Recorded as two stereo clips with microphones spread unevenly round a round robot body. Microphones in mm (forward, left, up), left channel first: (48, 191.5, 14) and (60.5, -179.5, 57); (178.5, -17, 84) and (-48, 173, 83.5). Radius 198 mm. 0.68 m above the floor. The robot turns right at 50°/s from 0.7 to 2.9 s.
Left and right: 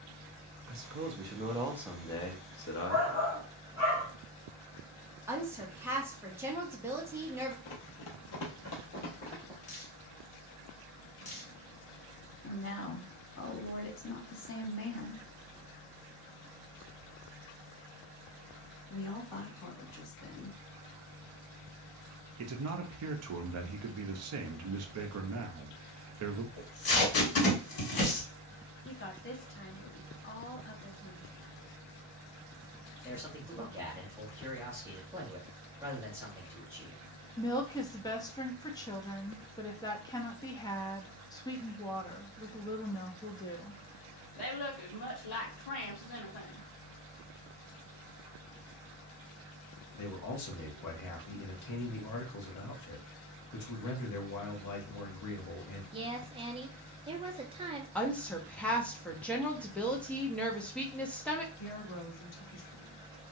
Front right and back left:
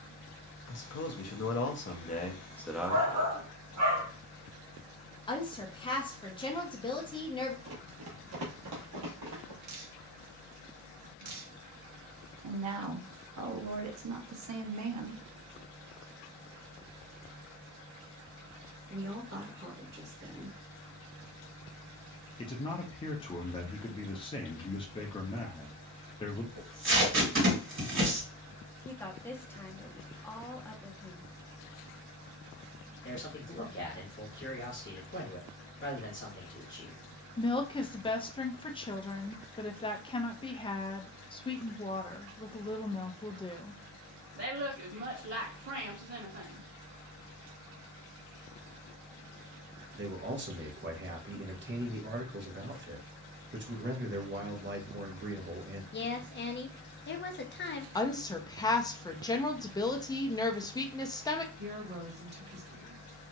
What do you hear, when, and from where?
0.7 s a man speaking: 50° right, 0.9 m; by 3.1 s 60° left, 0.9 m
2.9 s a shout: 140° left, 1.3 m
5.3 s a woman speaking: 5° left, 0.8 m
7.7 s running footsteps: 105° left, 1.1 m; by 9.5 s 175° left, 1.2 m
9.6 s dripping: 160° left, 0.9 m
12.4 s a woman speaking: 140° left, 0.9 m
18.9 s a woman speaking: 105° left, 1.8 m
22.4 s a man speaking: 95° right, 0.6 m
26.6 s tape being pulled: 100° left, 1.9 m
28.9 s a woman speaking: 40° left, 0.9 m
33.0 s a man speaking: straight ahead, 1.3 m
37.4 s a woman speaking: 25° left, 0.7 m
44.4 s a woman speaking: 90° left, 1.6 m
49.9 s a man speaking: 95° left, 0.9 m
55.9 s a woman speaking: 10° right, 0.8 m
58.0 s a woman speaking: 25° left, 0.6 m
61.6 s a woman speaking: 85° left, 1.4 m